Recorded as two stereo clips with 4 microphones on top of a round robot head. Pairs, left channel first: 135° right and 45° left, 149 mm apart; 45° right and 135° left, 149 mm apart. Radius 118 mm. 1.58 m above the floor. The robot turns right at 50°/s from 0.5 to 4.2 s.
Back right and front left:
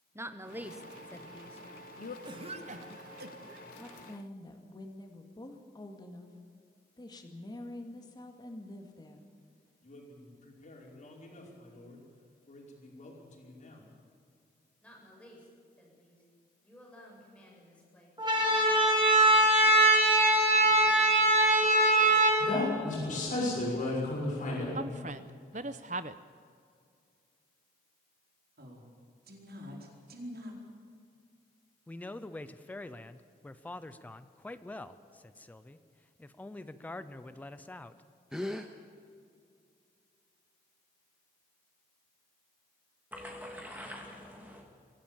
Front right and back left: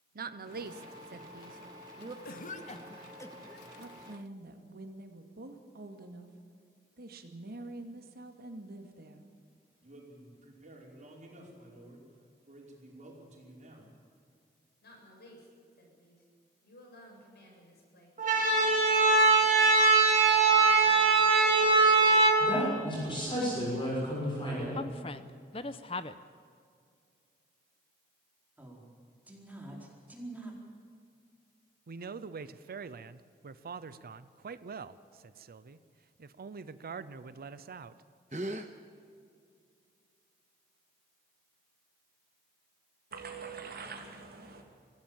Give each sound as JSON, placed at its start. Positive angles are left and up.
{"t": 0.1, "sound": "a woman speaking", "azimuth_deg": 115, "distance_m": 1.0}
{"t": 2.2, "sound": "a cough", "azimuth_deg": -20, "distance_m": 2.0}
{"t": 3.8, "sound": "a woman speaking", "azimuth_deg": 135, "distance_m": 2.0}
{"t": 9.8, "sound": "a man speaking", "azimuth_deg": 180, "distance_m": 5.0}
{"t": 14.8, "sound": "a woman speaking", "azimuth_deg": -55, "distance_m": 7.5}
{"t": 18.2, "sound": "a siren", "azimuth_deg": 105, "distance_m": 4.5}
{"t": 22.4, "sound": "a woman speaking", "azimuth_deg": -100, "distance_m": 6.5}
{"t": 24.8, "sound": "a woman speaking", "azimuth_deg": 5, "distance_m": 0.6}
{"t": 28.6, "sound": "a woman speaking", "azimuth_deg": 55, "distance_m": 4.5}
{"t": 31.9, "sound": "a man speaking", "azimuth_deg": 145, "distance_m": 0.8}
{"t": 38.3, "sound": "a gasp", "azimuth_deg": 130, "distance_m": 0.8}
{"t": 43.1, "sound": "a splash", "azimuth_deg": 125, "distance_m": 2.5}